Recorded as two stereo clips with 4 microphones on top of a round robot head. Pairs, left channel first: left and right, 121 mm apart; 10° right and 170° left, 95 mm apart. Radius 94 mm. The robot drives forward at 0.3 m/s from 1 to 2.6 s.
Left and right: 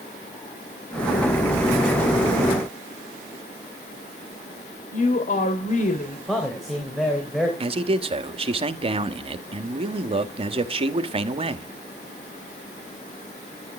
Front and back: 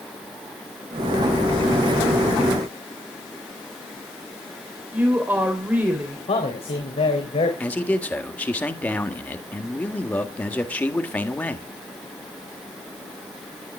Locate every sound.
4.9 s a woman speaking: 95° left, 3.5 m
6.3 s a man speaking: straight ahead, 4 m
7.6 s a man speaking: 80° right, 1.6 m